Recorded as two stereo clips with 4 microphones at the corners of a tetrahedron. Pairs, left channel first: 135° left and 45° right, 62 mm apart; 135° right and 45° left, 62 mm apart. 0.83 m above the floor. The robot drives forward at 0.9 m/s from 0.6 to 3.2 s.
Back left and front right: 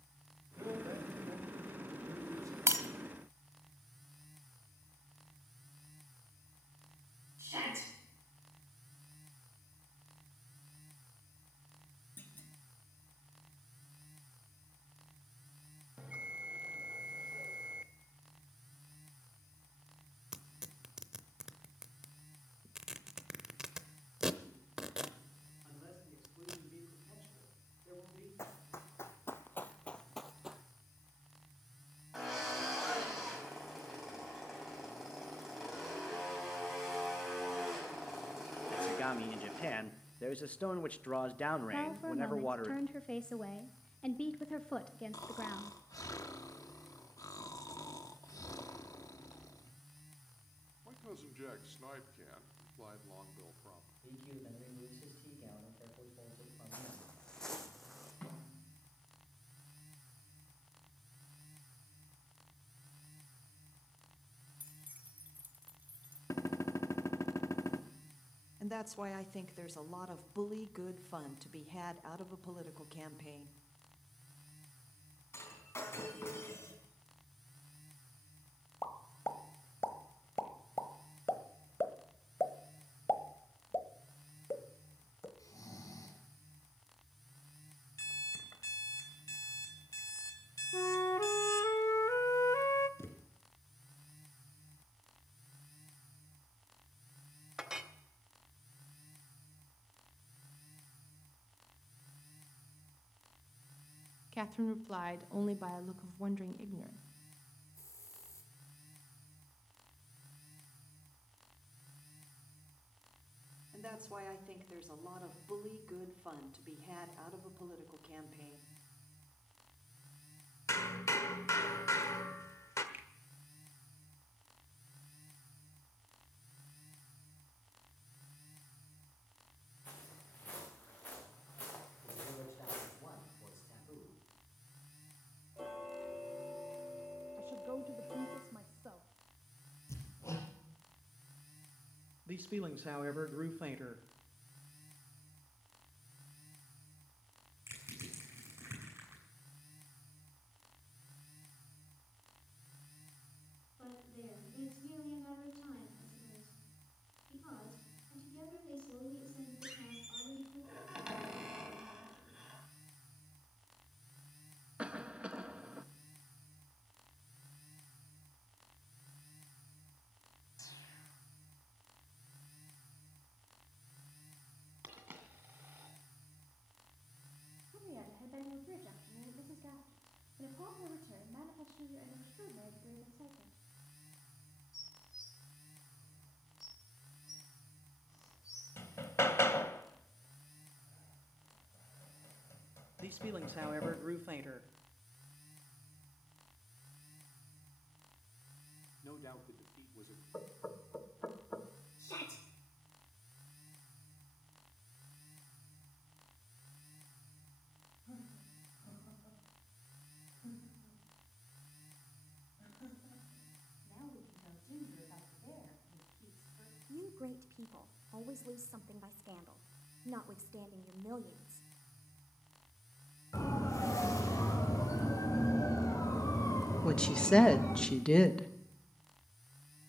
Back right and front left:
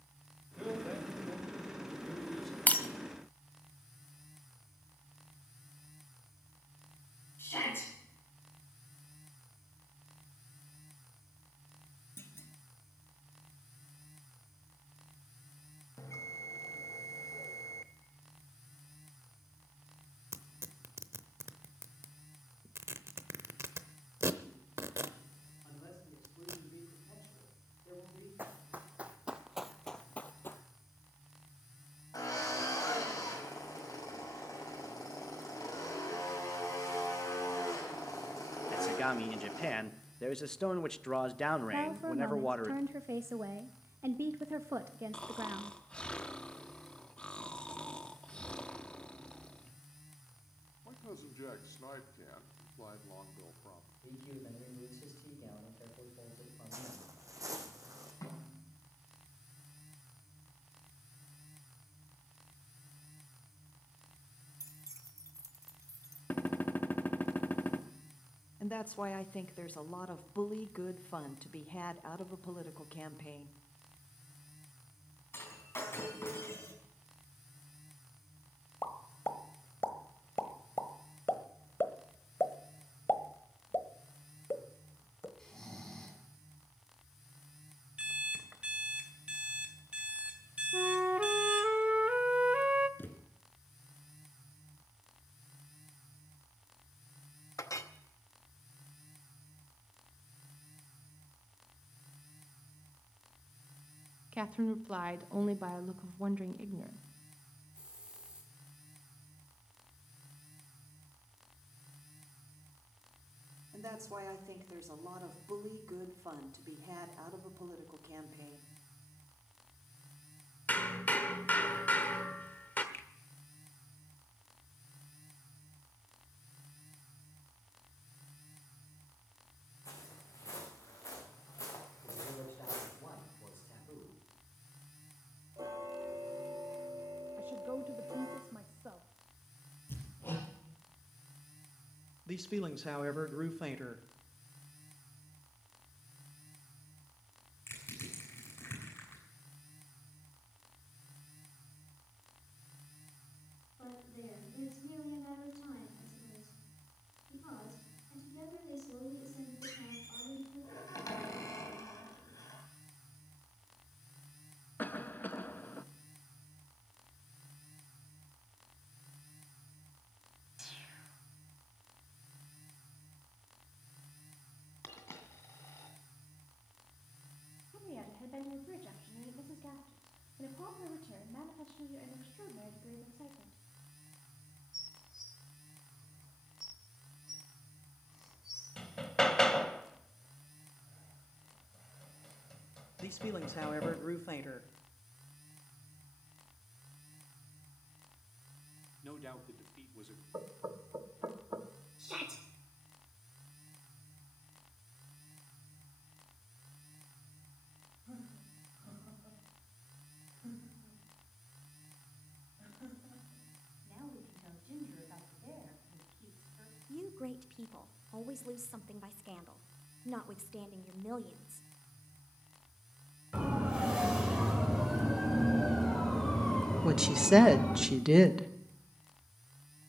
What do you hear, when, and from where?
0.6 s a man speaking: 30° right, 4.5 m; by 2.6 s 50° right, 3 m
2.7 s breaking glass: 75° right, 1.3 m; by 2.9 s 85° right, 1.2 m
7.4 s a shout: 85° right, 6 m
12.2 s a clunk: 175° right, 1.2 m
16.0 s a bell: 110° right, 0.8 m
20.3 s tearing paper: 30° left, 0.7 m
25.6 s a man speaking: 130° right, 7.5 m
28.4 s running footsteps: 100° left, 1.9 m; by 30.6 s 115° right, 1.1 m
32.1 s a drill: 130° right, 6.5 m
38.7 s a man speaking: 155° left, 0.6 m
41.7 s a woman speaking: 65° left, 0.6 m
45.1 s snoring: 150° left, 0.8 m
50.9 s a man speaking: 135° right, 1.3 m
54.0 s a man speaking: 165° right, 4.5 m
56.7 s footsteps: 70° left, 2.5 m; by 58.1 s 40° left, 3 m
58.2 s a snare drum: 155° right, 7 m
64.6 s keys jangling: 10° left, 1.0 m
66.3 s a gunshot: 165° left, 0.7 m
68.6 s a woman speaking: 135° right, 0.7 m
75.3 s breaking glass: straight behind, 4 m
78.8 s a pop: 175° left, 1.3 m
85.4 s snoring: 145° left, 3.5 m
88.0 s an alarm clock: 115° left, 1.8 m
90.7 s a flute: 110° left, 0.5 m
93.0 s a thud: 170° left, 1.8 m
97.6 s a clink: 125° right, 0.9 m
104.3 s a woman speaking: 30° left, 0.7 m
107.7 s a hiss: 115° left, 2.5 m
113.7 s a woman speaking: 25° left, 2 m
120.7 s hammering: 165° left, 1.3 m
122.9 s a finger snap: 90° right, 1.3 m
129.8 s footsteps: 160° right, 4.5 m
132.0 s a man speaking: 170° right, 4.5 m
135.6 s ticking: 45° left, 3.5 m
137.4 s a woman speaking: 5° right, 0.8 m
139.9 s hammering: 175° left, 4.5 m
142.3 s a man speaking: 35° right, 0.8 m
147.7 s crushing: 90° right, 7.5 m
153.8 s a woman speaking: 155° right, 9 m
159.6 s a squeak: 125° right, 3.5 m
164.8 s a cough: 100° right, 0.6 m
170.6 s a whoosh: 130° left, 2.5 m
174.8 s a dropped coin: 95° right, 1.7 m
177.7 s a woman speaking: 75° right, 2 m
184.7 s dishes clattering: 125° left, 5.5 m
188.8 s hammering: 145° left, 0.8 m
193.0 s a man speaking: 95° right, 1.0 m
199.0 s a man speaking: 135° left, 1.6 m
200.3 s knocking: 70° left, 1.1 m
202.0 s a shout: 125° left, 1.4 m
208.1 s laughter: 110° left, 3.5 m
213.8 s a woman speaking: 110° left, 5 m
216.9 s a woman speaking: 40° right, 1.0 m
223.3 s a siren: 115° left, 4 m; by 227.8 s 160° left, 3.5 m
226.8 s a woman speaking: 105° left, 0.9 m